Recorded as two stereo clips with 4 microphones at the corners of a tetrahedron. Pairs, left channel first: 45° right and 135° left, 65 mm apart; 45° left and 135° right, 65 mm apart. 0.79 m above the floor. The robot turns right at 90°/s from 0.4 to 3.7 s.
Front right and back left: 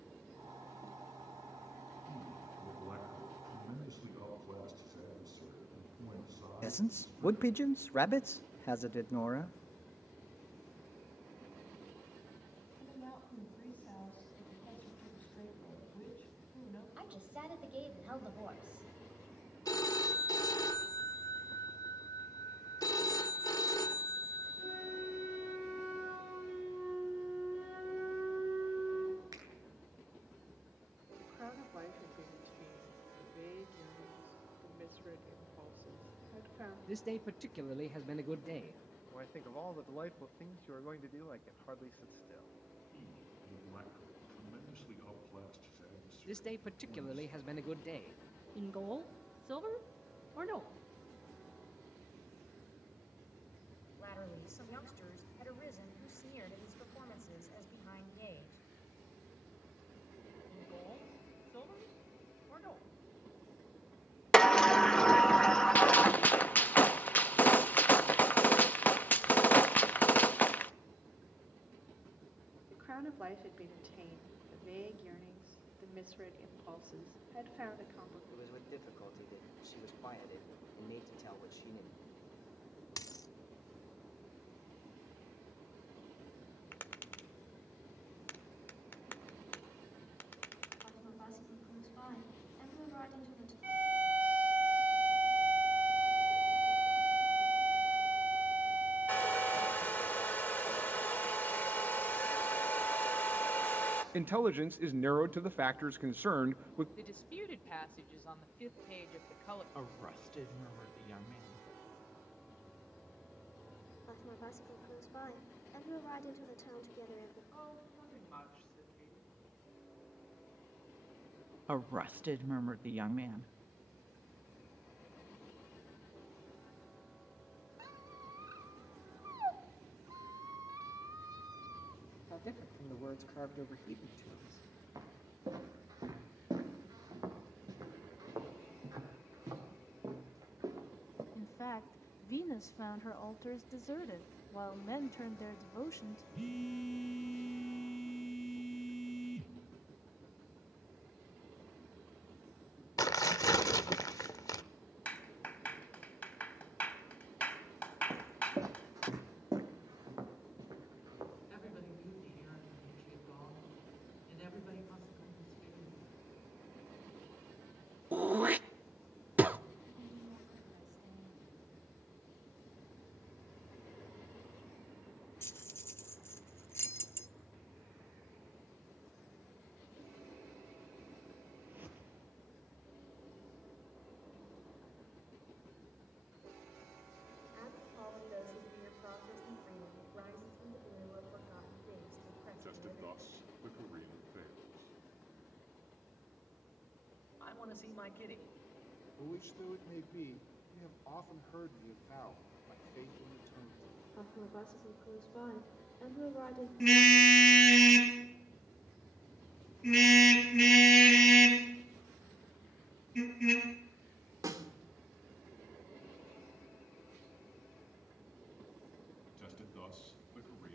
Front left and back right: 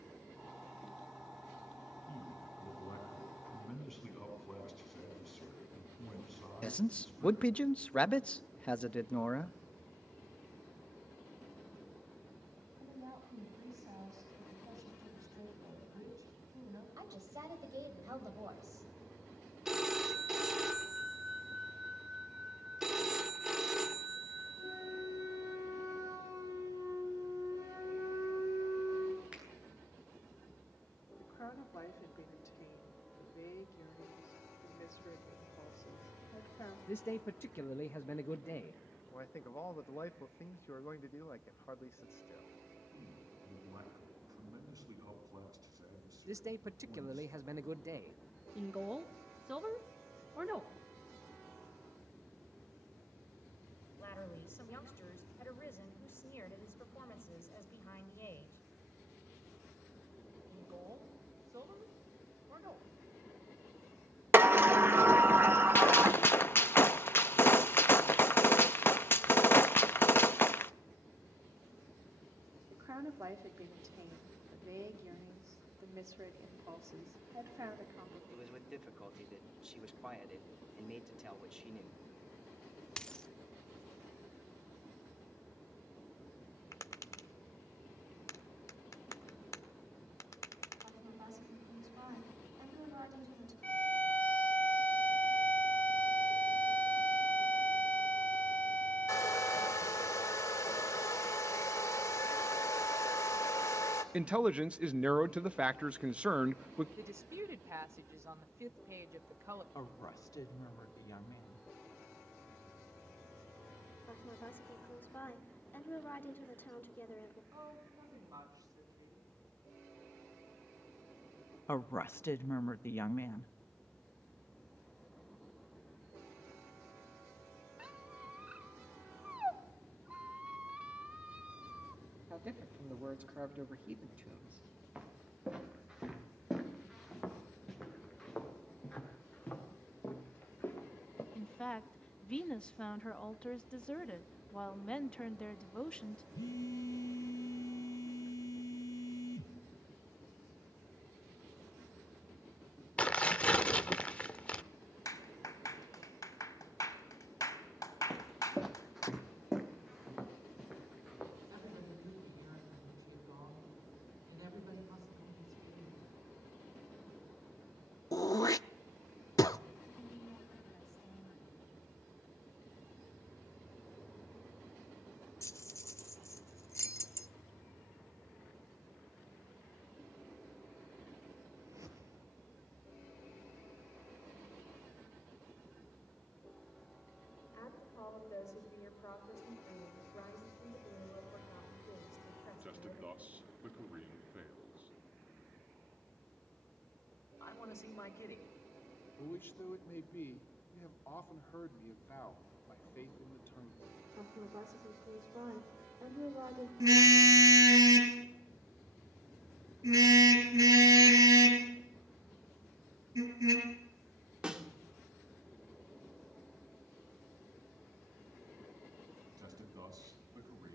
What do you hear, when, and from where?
2.1 s a man speaking: 15° right, 7.5 m; by 7.5 s 135° left, 7.5 m
6.6 s a man speaking: 20° right, 0.6 m
12.8 s a woman speaking: 110° right, 5.5 m
17.0 s a woman speaking: 155° right, 5 m
19.6 s a phone ringing: 50° right, 2.0 m
24.6 s a flute: 155° right, 8.5 m
29.3 s a finger snap: 155° left, 9.5 m
31.2 s a woman speaking: 75° left, 2.5 m
36.9 s a man speaking: 40° left, 0.9 m
39.1 s a man speaking: 10° left, 0.8 m
42.9 s a man speaking: 125° right, 6.5 m
46.3 s a man speaking: 125° right, 0.6 m
48.5 s a woman speaking: straight behind, 1.0 m
54.0 s a woman speaking: straight ahead, 3 m
60.5 s a woman speaking: 110° right, 3.5 m
64.3 s a sliding door: 120° right, 1.0 m
65.8 s a gunshot: 5° left, 0.6 m
72.7 s a woman speaking: 160° right, 2 m
78.3 s a man speaking: 55° right, 2 m
83.0 s a dropped coin: 30° right, 0.5 m
86.7 s tapping: 10° left, 1.2 m
90.8 s a woman speaking: 120° right, 7 m
93.6 s a violin: 90° left, 0.6 m
99.1 s a hair dryer: 15° left, 3 m
104.1 s a man speaking: 165° left, 0.6 m
107.0 s a woman speaking: 110° right, 0.9 m
109.7 s a woman speaking: 30° left, 2 m
114.1 s a woman speaking: 10° right, 2.5 m
117.5 s a woman speaking: 125° right, 6.5 m
121.7 s a woman speaking: 80° left, 0.6 m
127.8 s a squeak: 155° left, 1.2 m
132.3 s a man speaking: 75° right, 1.7 m
134.9 s footsteps: 155° left, 5.5 m; by 141.2 s 100° left, 5.5 m
141.3 s a woman speaking: 25° right, 0.9 m
146.3 s a phone buzzing: 40° left, 1.2 m
153.0 s tearing paper: 20° right, 0.9 m
155.1 s a clap: 20° left, 3.5 m
158.1 s footsteps: 145° left, 1.0 m; by 161.3 s 140° left, 5 m
161.5 s a woman speaking: 125° right, 9.5 m
168.1 s throat clearing: 70° left, 0.6 m
169.9 s a woman speaking: 130° left, 5.5 m
175.4 s keys jangling: 5° left, 0.6 m
181.6 s a whoosh: 170° right, 4 m
187.5 s a woman speaking: 85° left, 4 m
192.6 s a man speaking: 165° left, 2 m
197.4 s a man speaking: 10° left, 3.5 m
199.2 s a man speaking: 5° right, 2 m
204.2 s a woman speaking: 120° right, 2.5 m
206.8 s a car horn: 130° right, 6 m
214.4 s a snare drum: 150° left, 2.5 m
219.4 s a man speaking: 125° right, 6.5 m